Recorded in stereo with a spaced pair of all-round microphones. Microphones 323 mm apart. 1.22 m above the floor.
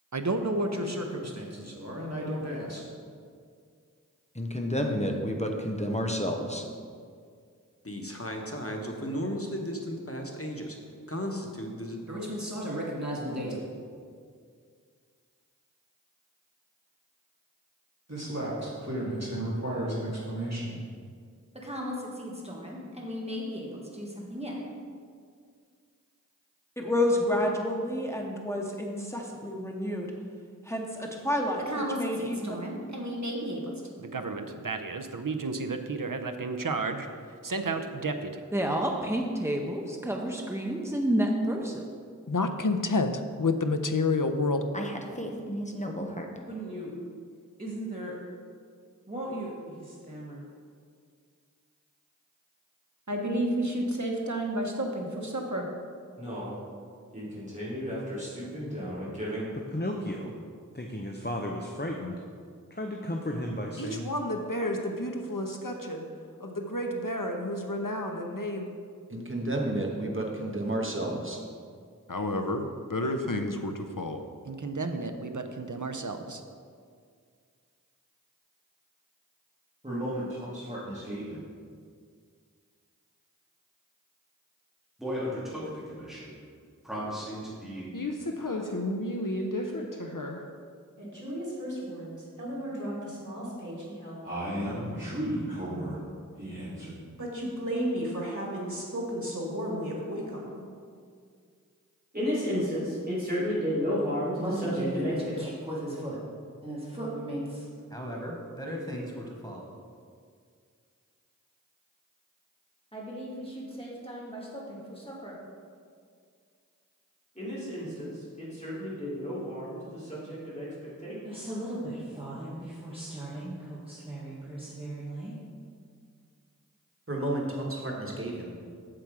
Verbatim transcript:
I don't know what your circumstances are, and I don't ask. In condemning it, we but condemn ourselves. These high tides of enormously distant past ages constitute the. Richmond sought a recognizable datum. This lacks clearness and requires an explanation. The calm will succeed storm, and we may be able to do something yet. It rose gradually and was incessantly renewed, hence a twilight the which made even... storm, and we may be able to... The government, that is, the regency that Peter had left in charge, sent out deputy. They all paint tables, cover screens, and met person. Not content with the material world. I had faith in his noble heart. Wouldn't you... Isn't there... Won't you... He stammered. I believe we should save time by stopping for supper. No, he continued after stooping down and giving... But Pinocchio, thinking his father was frightened, tried to comfort him by saying... Each one that bears the beautiful escutcheon of the great baron whose renown and name... In condemning it, we but condemn ourselves. However, better things were to follow. In condemning it, we but condemn ourselves. For a moment, Tom's heart misgave him. Boy undertook the commission, promising to be... You suppose him really indifferent to her? At Julia's first words, Eleanor dropped the small spade she held. I am truly Coburn, he answered. But you blame me for having spoken so warmly of Wickham. In this instance, it certainly did no harm to the subject of to keep with his foot, and his foot remains. However, better things were to follow. I believe we should save time by stopping for supper. In this instance, it certainly did no harm to the subject of expectation. Just a little bit of thought before starting, coaxed Mary perseveringly. For a moment, Tom's heart misgave him.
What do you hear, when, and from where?
0.1 s a man speaking: 60° right (ahead or behind), 0.5 m; by 2.9 s 50° right (ahead or behind), 2 m
4.3 s a man speaking: 20° left (ahead or behind), 0.8 m
7.8 s a man speaking: 45° left (ahead or behind), 0.9 m
12.1 s a man speaking: 60° right (ahead or behind), 2 m
18.1 s a man speaking: 55° right (ahead or behind), 2.5 m
21.6 s a woman speaking: 20° right (ahead or behind), 1.4 m
26.8 s a woman speaking: 10° left (ahead or behind), 0.8 m
31.6 s a woman speaking: 60° right (ahead or behind), 1.2 m
34.0 s a man speaking: 80° right, 0.6 m
38.5 s a woman speaking: 10° right (ahead or behind), 0.6 m
42.3 s a woman speaking: 70° left (ahead or behind), 0.5 m
44.7 s a woman speaking: 20° left (ahead or behind), 0.9 m
46.5 s a woman speaking: 25° right (ahead or behind), 1.1 m
53.1 s a woman speaking: 60° right (ahead or behind), 1.1 m
56.2 s a man speaking: 20° right (ahead or behind), 3 m
59.5 s a man speaking: 30° left (ahead or behind), 0.6 m
63.8 s a woman speaking: 75° left (ahead or behind), 0.9 m
69.1 s a man speaking: 40° right (ahead or behind), 1.2 m
72.1 s a man speaking: 75° left (ahead or behind), 0.6 m
74.5 s a man speaking: 65° right (ahead or behind), 0.6 m
79.8 s a man speaking: 20° right (ahead or behind), 1.6 m
85.0 s a man speaking: centre (ahead or behind), 2.5 m
87.9 s a woman speaking: 75° left (ahead or behind), 0.6 m
91.0 s a woman speaking: 65° right (ahead or behind), 3 m
94.2 s a man speaking: 35° right (ahead or behind), 3 m
97.2 s a woman speaking: 65° right (ahead or behind), 1.7 m
102.1 s a man speaking: 30° right (ahead or behind), 3.5 m
104.3 s a woman speaking: 15° right (ahead or behind), 2 m
107.9 s a man speaking: 15° left (ahead or behind), 1.1 m
112.9 s a woman speaking: 15° left (ahead or behind), 2.0 m
117.3 s a man speaking: 20° left (ahead or behind), 3 m
121.2 s a woman speaking: 15° right (ahead or behind), 1.4 m
127.1 s a man speaking: 40° right (ahead or behind), 1.1 m